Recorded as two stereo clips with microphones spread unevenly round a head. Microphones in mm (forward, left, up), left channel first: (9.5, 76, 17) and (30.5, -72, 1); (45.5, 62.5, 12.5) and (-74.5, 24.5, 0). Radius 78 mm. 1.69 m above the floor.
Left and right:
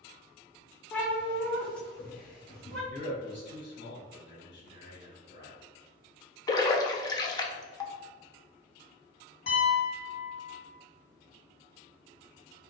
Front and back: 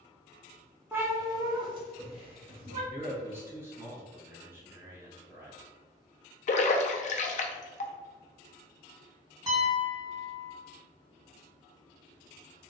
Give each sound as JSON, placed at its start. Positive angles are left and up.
{"t": 0.9, "sound": "a cat meowing", "azimuth_deg": 140, "distance_m": 1.0}
{"t": 2.9, "sound": "a man speaking", "azimuth_deg": 130, "distance_m": 1.8}
{"t": 6.5, "sound": "a splash", "azimuth_deg": 40, "distance_m": 0.7}
{"t": 9.5, "sound": "a piano", "azimuth_deg": 135, "distance_m": 1.9}